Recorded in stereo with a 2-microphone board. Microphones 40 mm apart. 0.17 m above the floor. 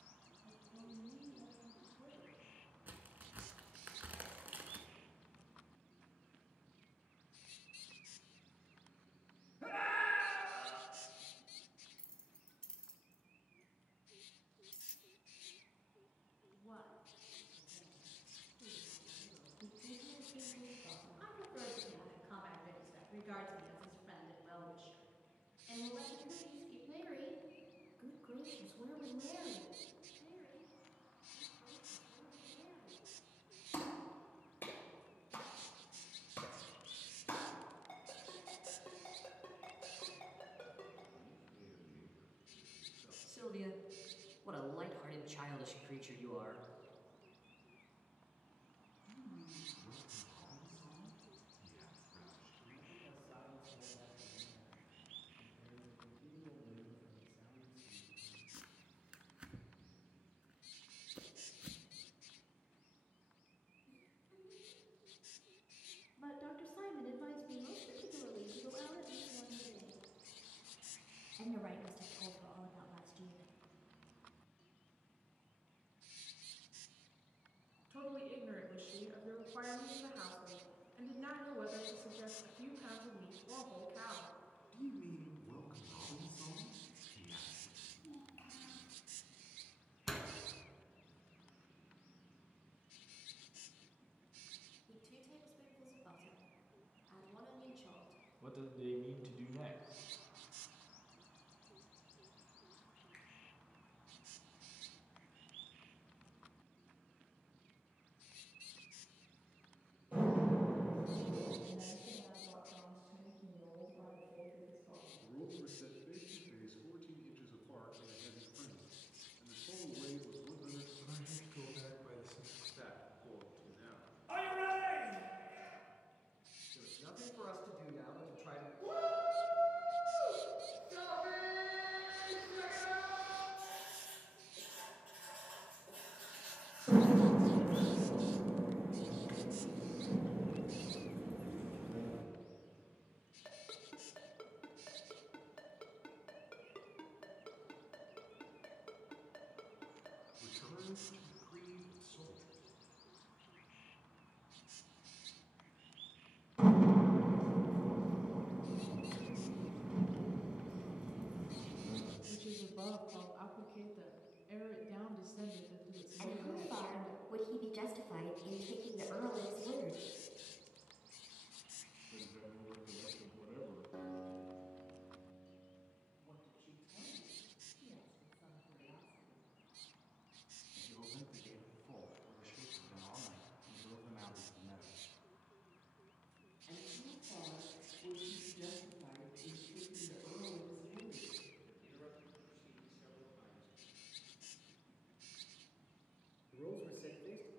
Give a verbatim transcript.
Regard to me as his friend and well-wisher. And we'll let you please keep Larry. Good gracious, where was Larry? Larry? Sylvia, what a light-hearted, childish creature you are. But Doctor Simon advised me most particularly to go out at least once a day. And you're right, must have told her all about last year. Totally ignorant was she of the requirements of the household, and did not know whether to suggest a few pounds of meat or a whole cow. Do you mean Welcome Robinson? She asked. With two tablespoonfuls of butter, add one onion chopped. What do they mean to do next? Rolls were set face to face fourteen inches apart by a heavy frame, and the total weight was one hundred. I should go back by the simple stack pulled to now. Are you ready? There's nothing for us to do now but to try to. Woo! Stop it! Return to the creed of soldiers. Which is above called applicata, ere it down descended into its and how far would he be justified in taking the Earl at his word? Does have no recollection whatever. What did she tell you? She asked with some curiosity. He opened the gate of the fold where the sheep had been all night and drove them out into the meadow. And how far would he be justified in taking the Earl at his word? The rolls were set face to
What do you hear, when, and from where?
0.4 s a woman speaking: 65° right (ahead or behind), 2.5 m
2.9 s a crack: 50° right (ahead or behind), 0.6 m
9.6 s a scream: 20° left (ahead or behind), 2 m
12.0 s keys jangling: 20° left (ahead or behind), 0.7 m
16.5 s a woman speaking: 25° left (ahead or behind), 1.5 m
19.6 s a woman speaking: 25° left (ahead or behind), 3.5 m
21.2 s a woman speaking: 20° right (ahead or behind), 3 m
26.9 s a woman speaking: 45° right (ahead or behind), 2.0 m
30.2 s a woman speaking: 30° left (ahead or behind), 1.7 m
33.7 s a clap: 50° left (ahead or behind), 2.5 m
37.9 s a ringtone: 40° left (ahead or behind), 2 m
41.1 s a man speaking: 15° left (ahead or behind), 1.6 m
43.2 s a man speaking: 15° right (ahead or behind), 1.0 m
49.0 s a man speaking: 25° left (ahead or behind), 1.7 m
52.6 s a man speaking: 60° right (ahead or behind), 3.5 m
58.5 s tearing paper: 25° right (ahead or behind), 0.5 m
63.9 s a giggle: 50° left (ahead or behind), 3 m
66.2 s a woman speaking: 35° left (ahead or behind), 1.2 m
71.4 s a woman speaking: 30° right (ahead or behind), 1.2 m
77.9 s a woman speaking: 50° right (ahead or behind), 1.5 m
84.7 s a man speaking: 35° left (ahead or behind), 1.4 m
87.8 s a child speaking: 70° left (ahead or behind), 3 m
90.1 s a door slam: 5° right (ahead or behind), 1.0 m
94.9 s a woman speaking: 10° right (ahead or behind), 1.9 m
98.4 s a man speaking: 20° right (ahead or behind), 1.2 m
103.1 s a finger snap: 15° right (ahead or behind), 2 m
110.1 s a door slam: 45° right (ahead or behind), 3 m
111.6 s a woman speaking: 60° right (ahead or behind), 2.5 m
115.2 s a man speaking: 30° left (ahead or behind), 1.4 m
121.0 s a man speaking: 10° right (ahead or behind), 1.3 m
122.8 s a man speaking: 30° right (ahead or behind), 1.7 m
124.3 s a shout: 60° right (ahead or behind), 2.5 m
126.8 s a man speaking: 10° right (ahead or behind), 1.7 m
128.8 s a shout: 50° right (ahead or behind), 2 m
133.6 s writing: 40° right (ahead or behind), 4 m
136.9 s a door slam: 60° right (ahead or behind), 1.4 m
143.4 s a ringtone: 30° left (ahead or behind), 0.8 m
150.4 s a man speaking: 25° left (ahead or behind), 1.1 m
156.6 s a door slam: 25° right (ahead or behind), 0.7 m
162.3 s a woman speaking: 25° right (ahead or behind), 1.2 m
166.2 s a woman speaking: 15° left (ahead or behind), 1.4 m
172.1 s a man speaking: 20° right (ahead or behind), 1.1 m
173.9 s a guitar: 10° right (ahead or behind), 2.5 m
176.2 s a woman speaking: 30° left (ahead or behind), 3 m
180.8 s a man speaking: 20° right (ahead or behind), 1.1 m
186.7 s a woman speaking: 40° left (ahead or behind), 3 m
191.6 s a man speaking: centre (ahead or behind), 3 m
196.5 s a man speaking: 45° left (ahead or behind), 1.4 m